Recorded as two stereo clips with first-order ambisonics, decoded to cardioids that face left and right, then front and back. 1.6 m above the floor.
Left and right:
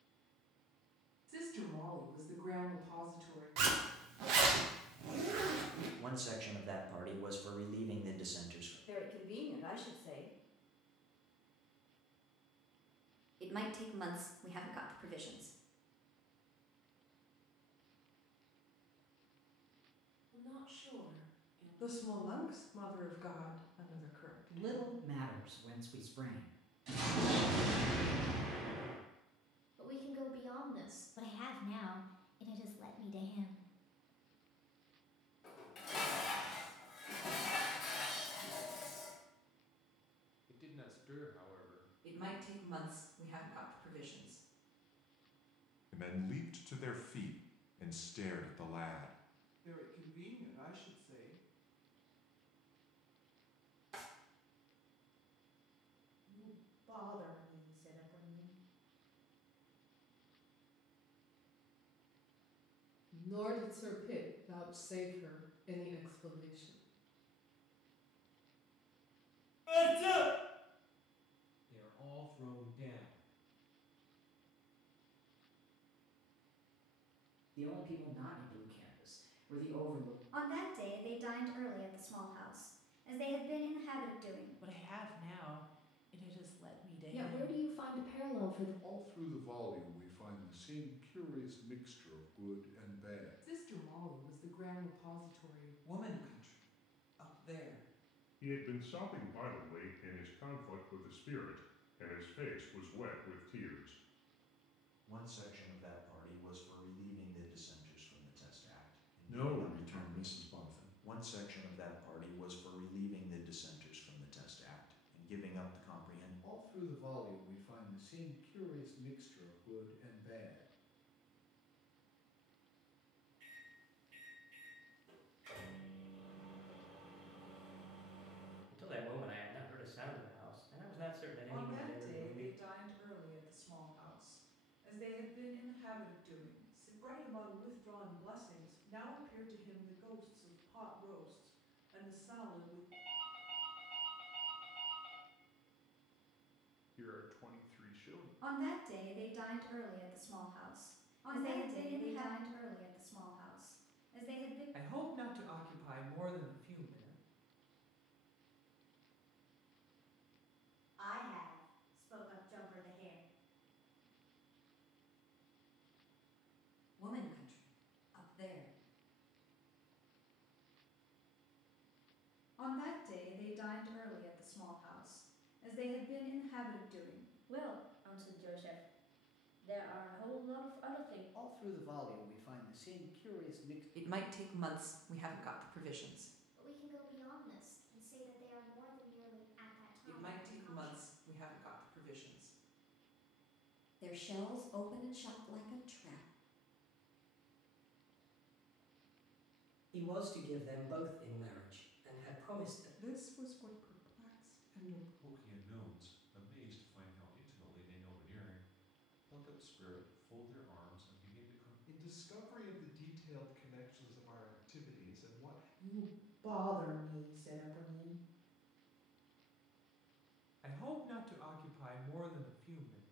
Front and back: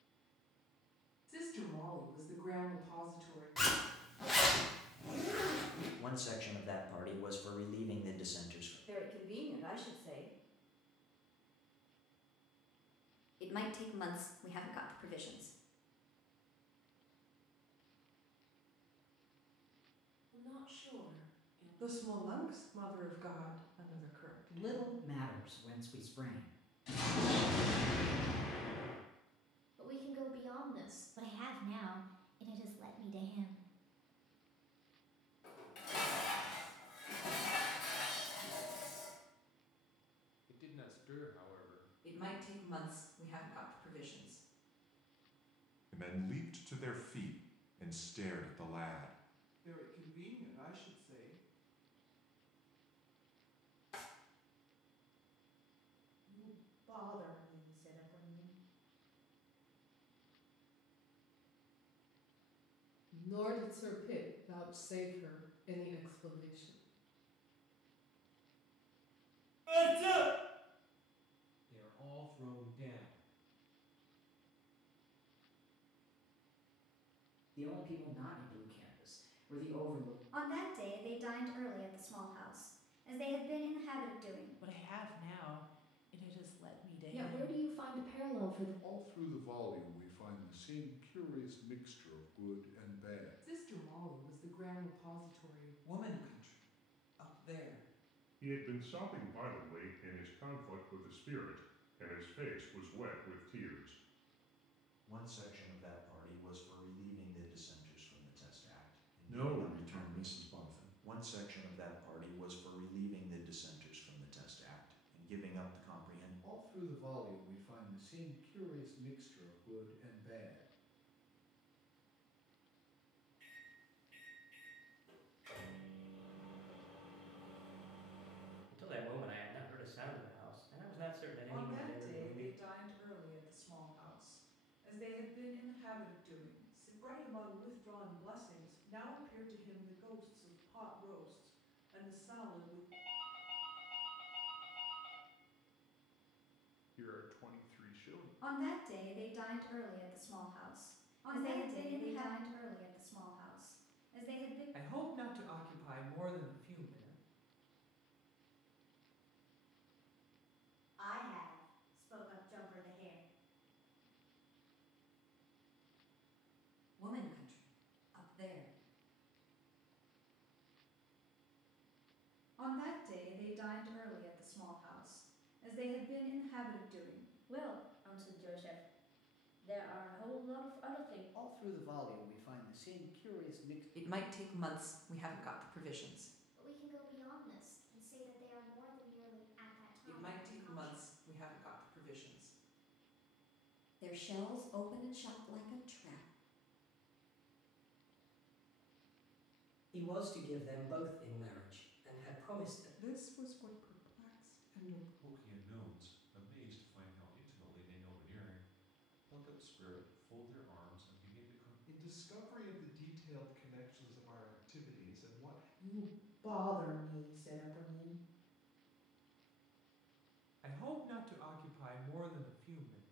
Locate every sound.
1.3 s a woman speaking: 75° right, 1.9 m
3.6 s a zipper: 85° right, 0.5 m
6.0 s a man speaking: 40° right, 0.7 m
8.9 s a woman speaking: 95° left, 1.2 m
13.4 s a woman speaking: 25° right, 0.7 m
20.3 s a woman speaking: 130° right, 1.6 m
21.8 s a woman speaking: 145° left, 1.0 m
24.5 s a man speaking: 75° right, 0.6 m
26.9 s an explosion: 50° right, 1.2 m
29.8 s a woman speaking: 120° right, 1.5 m
31.2 s a woman speaking: 135° left, 0.6 m
35.4 s dishes clattering: 30° left, 1.2 m
40.5 s a man speaking: 5° left, 0.7 m
42.0 s a woman speaking: 80° right, 1.4 m
45.9 s a man speaking: 100° left, 0.5 m
49.6 s a woman speaking: 115° right, 1.9 m
53.9 s a drawer: 45° right, 0.9 m
56.3 s a woman speaking: 135° right, 1.1 m
63.1 s a woman speaking: 10° left, 0.9 m
69.7 s a scream: 150° left, 0.8 m
71.7 s a man speaking: 100° left, 1.2 m
77.6 s a man speaking: 90° right, 0.9 m
80.3 s a woman speaking: 115° right, 1.2 m
84.6 s a woman speaking: 5° left, 0.6 m
87.1 s a woman speaking: 120° left, 0.6 m
88.8 s a man speaking: straight ahead, 0.6 m
93.4 s a woman speaking: 85° left, 1.2 m
95.8 s a woman speaking: 15° left, 1.0 m
98.4 s a man speaking: 120° left, 0.6 m
105.1 s a man speaking: 75° right, 1.9 m
109.3 s a man speaking: 125° left, 0.8 m
111.0 s a man speaking: 135° left, 0.7 m
116.4 s a man speaking: 105° left, 1.1 m
123.4 s a microwave: 120° right, 1.8 m
128.7 s a man speaking: 160° right, 0.7 m
131.5 s a woman speaking: 125° right, 1.7 m
137.0 s a woman speaking: 130° right, 1.9 m
142.9 s a ringtone: 130° right, 1.8 m
147.0 s a man speaking: 10° left, 0.5 m
148.4 s a woman speaking: 55° right, 0.9 m
151.2 s a woman speaking: 155° right, 0.9 m
154.7 s a man speaking: 130° right, 0.9 m
161.0 s a woman speaking: 125° right, 1.9 m
167.0 s a woman speaking: 130° left, 1.6 m
172.6 s a woman speaking: 135° left, 1.0 m
177.5 s a woman speaking: 100° right, 0.9 m
181.3 s a man speaking: 20° left, 0.7 m
183.9 s a woman speaking: 105° right, 0.6 m
186.6 s a woman speaking: 125° right, 1.8 m
190.1 s a woman speaking: 95° right, 1.2 m
194.0 s a woman speaking: 30° left, 0.7 m
199.9 s a man speaking: 85° right, 1.6 m
203.0 s a woman speaking: 10° left, 0.6 m
205.2 s a man speaking: 170° right, 1.3 m
211.9 s a man speaking: 60° left, 1.2 m
215.8 s a woman speaking: 65° right, 1.2 m
220.6 s a man speaking: 170° right, 0.6 m